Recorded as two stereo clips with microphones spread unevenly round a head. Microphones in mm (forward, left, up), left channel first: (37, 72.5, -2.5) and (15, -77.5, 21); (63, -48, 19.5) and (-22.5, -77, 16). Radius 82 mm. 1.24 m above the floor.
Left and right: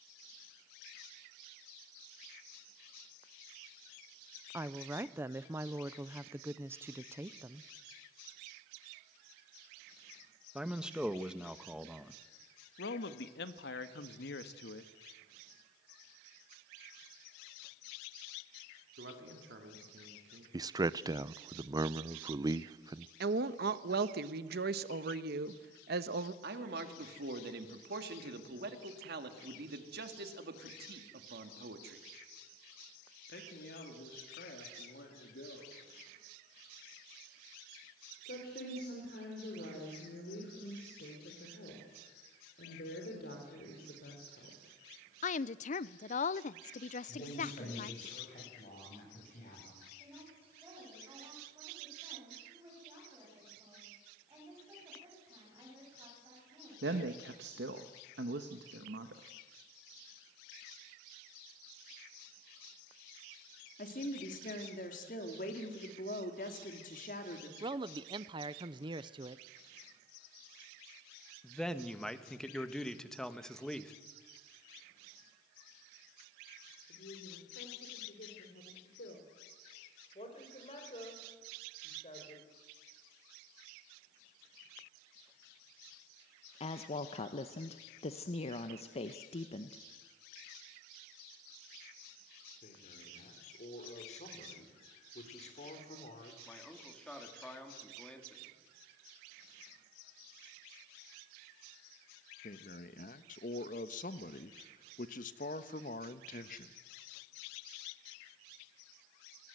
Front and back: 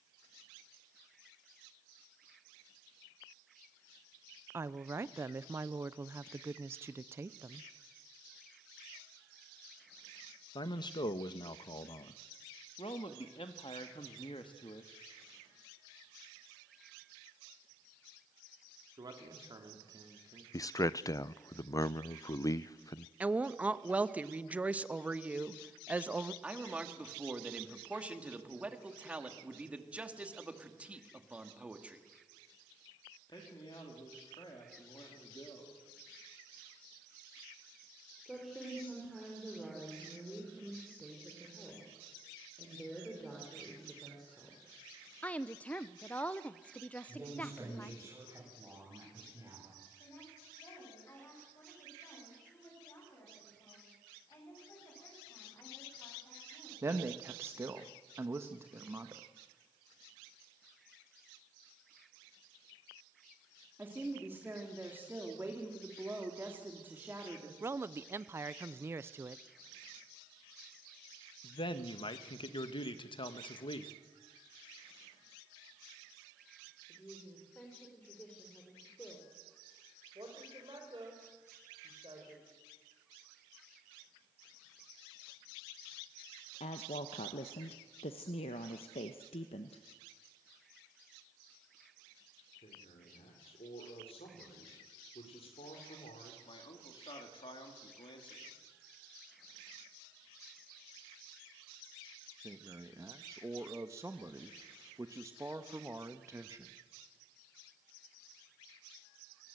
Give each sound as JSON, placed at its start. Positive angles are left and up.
{"t": 4.5, "sound": "a woman speaking", "azimuth_deg": -175, "distance_m": 0.6}
{"t": 10.6, "sound": "a man speaking", "azimuth_deg": -15, "distance_m": 1.0}
{"t": 12.8, "sound": "a man speaking", "azimuth_deg": 80, "distance_m": 1.4}
{"t": 19.0, "sound": "a man speaking", "azimuth_deg": -120, "distance_m": 3.0}
{"t": 20.5, "sound": "a man speaking", "azimuth_deg": -30, "distance_m": 0.6}
{"t": 23.2, "sound": "a woman speaking", "azimuth_deg": -90, "distance_m": 1.1}
{"t": 26.4, "sound": "a man speaking", "azimuth_deg": -85, "distance_m": 2.5}
{"t": 33.3, "sound": "a man speaking", "azimuth_deg": 80, "distance_m": 3.0}
{"t": 38.2, "sound": "a woman speaking", "azimuth_deg": 110, "distance_m": 4.0}
{"t": 45.2, "sound": "a woman speaking", "azimuth_deg": 95, "distance_m": 0.5}
{"t": 47.1, "sound": "a man speaking", "azimuth_deg": 130, "distance_m": 9.5}
{"t": 50.0, "sound": "a woman speaking", "azimuth_deg": -25, "distance_m": 9.0}
{"t": 56.8, "sound": "a woman speaking", "azimuth_deg": -100, "distance_m": 1.2}
{"t": 63.8, "sound": "a woman speaking", "azimuth_deg": 120, "distance_m": 2.5}
{"t": 67.6, "sound": "a man speaking", "azimuth_deg": -145, "distance_m": 0.7}
{"t": 71.4, "sound": "a man speaking", "azimuth_deg": -5, "distance_m": 1.4}
{"t": 76.9, "sound": "a woman speaking", "azimuth_deg": 100, "distance_m": 3.5}
{"t": 80.2, "sound": "a woman speaking", "azimuth_deg": 140, "distance_m": 4.5}
{"t": 86.6, "sound": "a woman speaking", "azimuth_deg": 35, "distance_m": 0.9}
{"t": 92.6, "sound": "a man speaking", "azimuth_deg": 40, "distance_m": 4.5}
{"t": 96.5, "sound": "a man speaking", "azimuth_deg": 0, "distance_m": 3.5}
{"t": 102.4, "sound": "a man speaking", "azimuth_deg": 125, "distance_m": 1.0}